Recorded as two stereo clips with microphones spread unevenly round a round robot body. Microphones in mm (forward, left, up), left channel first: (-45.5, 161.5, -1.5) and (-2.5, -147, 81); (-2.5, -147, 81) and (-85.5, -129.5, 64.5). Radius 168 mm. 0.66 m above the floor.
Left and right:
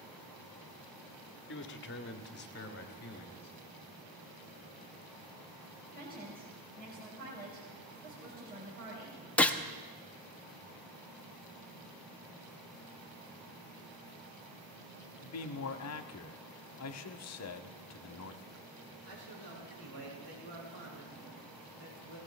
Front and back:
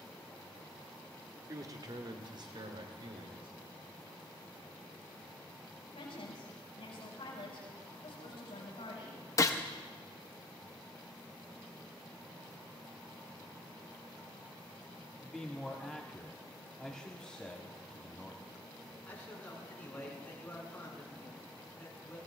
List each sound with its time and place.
1.5 s a man speaking: 130° left, 1.3 m; by 3.5 s 150° left, 3 m
6.0 s a woman speaking: 15° right, 4.5 m
9.4 s a gunshot: 30° left, 0.7 m
15.2 s a man speaking: 75° left, 1.1 m
19.1 s a man speaking: 85° right, 9.5 m